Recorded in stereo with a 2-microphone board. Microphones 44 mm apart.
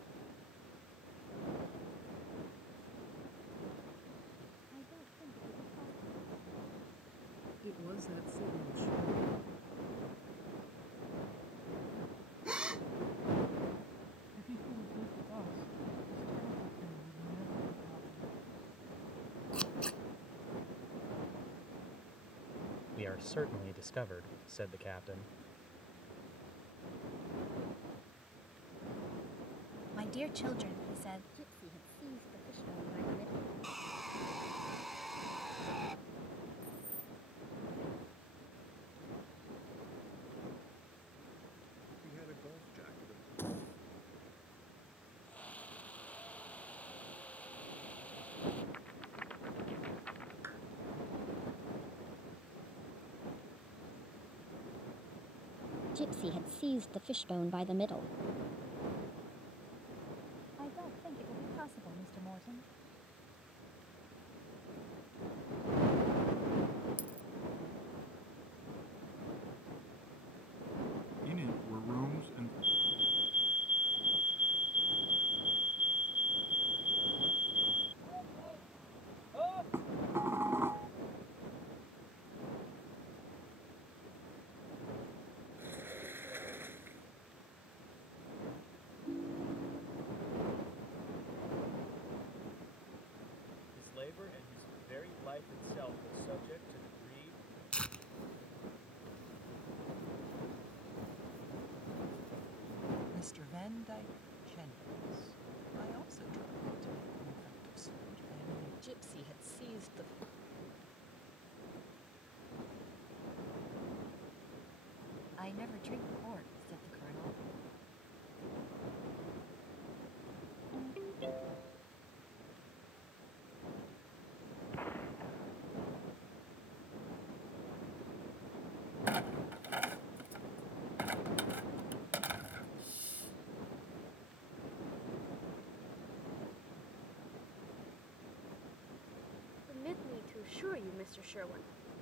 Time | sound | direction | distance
4.7 | a woman speaking | 10° right (ahead or behind) | ?
7.6 | a woman speaking | 75° right (ahead or behind) | ?
12.4 | a gasp | 25° right (ahead or behind) | ?
14.4 | a woman speaking | 35° right (ahead or behind) | ?
19.5 | scissors | 20° left (ahead or behind) | ?
23.0 | a man speaking | 20° left (ahead or behind) | ?
29.9 | a woman speaking | 10° right (ahead or behind) | ?
31.3 | a woman speaking | 30° left (ahead or behind) | ?
33.6 | sawing | 5° right (ahead or behind) | ?
36.6 | keys jangling | 40° left (ahead or behind) | ?
42.0 | a man speaking | 10° right (ahead or behind) | ?
43.4 | a door slam | 60° left (ahead or behind) | ?
45.2 | a scream | 35° left (ahead or behind) | ?
48.7 | a rattle | 30° left (ahead or behind) | ?
50.4 | a clap | 75° right (ahead or behind) | ?
56.0 | a woman speaking | 20° right (ahead or behind) | ?
60.6 | a woman speaking | 5° right (ahead or behind) | ?
67.0 | a dropped coin | 35° right (ahead or behind) | ?
71.2 | a man speaking | 50° right (ahead or behind) | ?
72.6 | a fire alarm | 30° right (ahead or behind) | ?
78.0 | a shout | 10° right (ahead or behind) | ?
79.7 | dishes clattering | 75° right (ahead or behind) | ?
85.6 | a sliding door | 60° right (ahead or behind) | ?
89.1 | a ringtone | 70° right (ahead or behind) | ?
93.8 | a man speaking | 45° left (ahead or behind) | ?
97.7 | tearing paper | 25° left (ahead or behind) | ?
103.1 | a woman speaking | 10° right (ahead or behind) | ?
108.8 | a woman speaking | centre (ahead or behind) | ?
110.2 | a snare drum | 40° left (ahead or behind) | ?
115.4 | a woman speaking | 15° left (ahead or behind) | ?
120.7 | a ringtone | 30° right (ahead or behind) | ?
124.7 | a gunshot | 55° left (ahead or behind) | ?
129.1 | a clunk | 55° right (ahead or behind) | ?
132.8 | a hiss | 40° right (ahead or behind) | ?
139.7 | a woman speaking | 20° right (ahead or behind) | ?